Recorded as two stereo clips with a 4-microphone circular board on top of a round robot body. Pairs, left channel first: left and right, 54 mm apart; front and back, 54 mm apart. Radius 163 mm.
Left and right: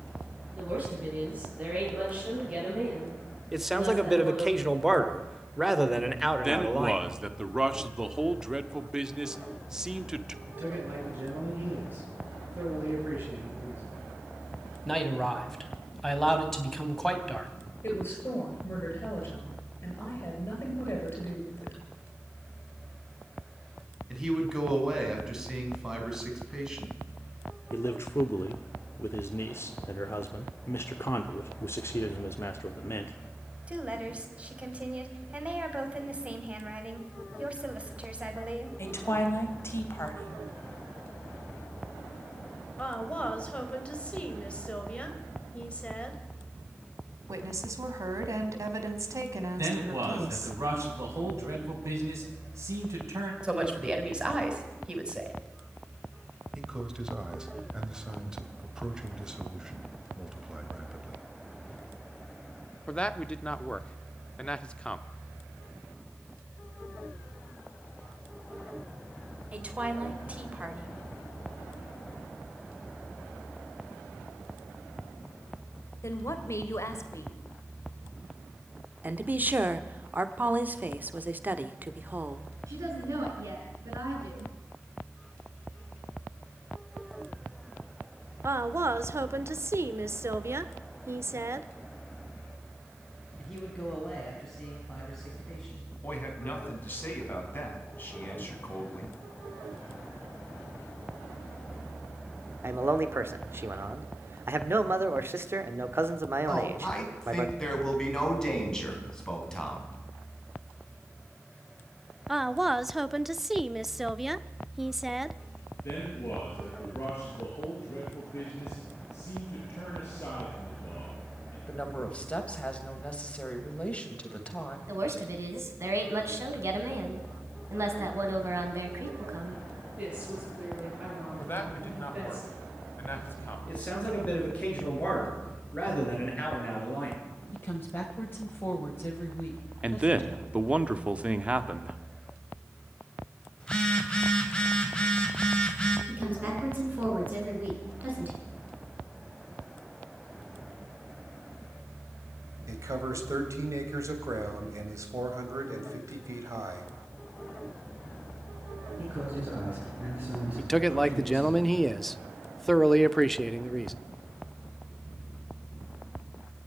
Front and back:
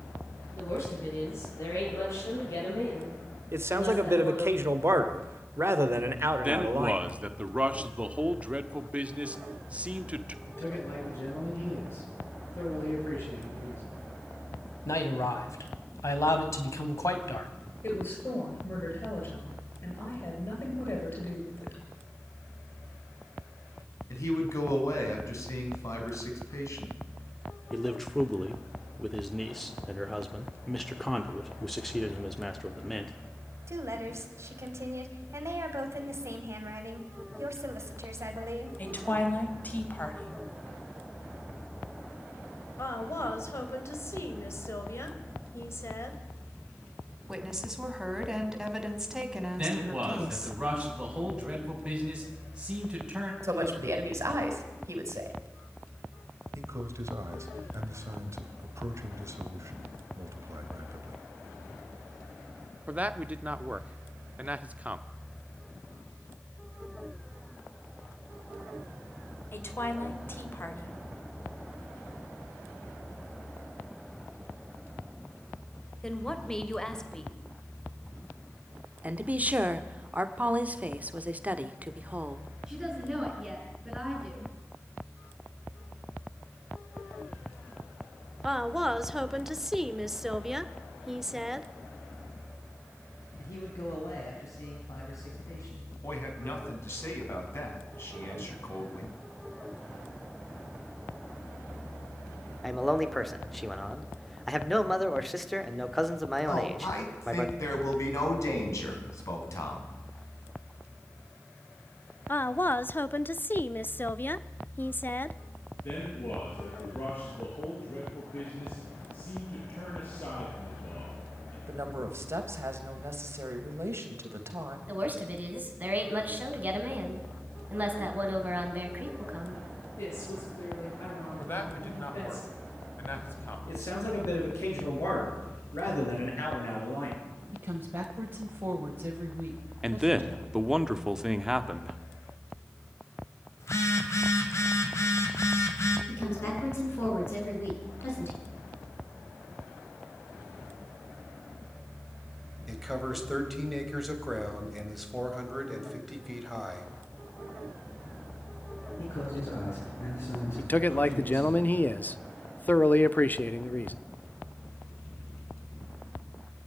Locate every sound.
0.6 s a woman speaking: 30° right, 9 m; by 4.5 s 10° right, 10 m
3.5 s a man speaking: 175° right, 1.9 m
6.4 s a man speaking: 155° right, 1.6 m
10.5 s a man speaking: 35° right, 8 m
14.8 s a man speaking: 5° left, 2.5 m
17.8 s a woman speaking: 40° left, 9 m
24.1 s a man speaking: 15° right, 4.5 m
27.7 s a man speaking: 85° left, 1.2 m
33.7 s a woman speaking: 155° right, 3.5 m
38.8 s a woman speaking: 55° left, 3 m
42.8 s a woman speaking: 25° left, 3 m
47.3 s a woman speaking: 100° right, 3 m
49.6 s a man speaking: 105° right, 4.5 m
53.4 s a woman speaking: 165° right, 4 m
56.5 s a man speaking: 170° right, 3 m
62.9 s a man speaking: 145° left, 1.0 m
69.5 s a woman speaking: 30° right, 2.5 m
76.0 s a woman speaking: 80° left, 2.5 m
79.0 s a woman speaking: 130° right, 1.5 m
82.7 s a woman speaking: 100° right, 7 m
88.4 s a woman speaking: 95° right, 1.3 m
93.4 s a man speaking: 10° left, 4 m
96.0 s a man speaking: 35° left, 5 m
102.6 s a man speaking: 85° right, 1.6 m
106.5 s a man speaking: 10° left, 5 m
112.3 s a woman speaking: 10° right, 0.9 m
115.8 s a man speaking: 35° left, 7.5 m
121.7 s a woman speaking: 155° left, 3.5 m
124.9 s a woman speaking: 120° right, 3.5 m
130.0 s a woman speaking: 20° right, 9.5 m
131.4 s a man speaking: 45° left, 4 m
133.7 s a man speaking: 25° left, 7.5 m
137.5 s a woman speaking: 140° left, 3 m
139.8 s a man speaking: 115° right, 1.5 m
143.6 s a phone buzzing: 15° left, 3 m
146.1 s a woman speaking: 35° right, 7 m
152.7 s a man speaking: 90° right, 3.5 m
159.0 s a man speaking: 30° right, 7.5 m
160.6 s a man speaking: 5° left, 0.9 m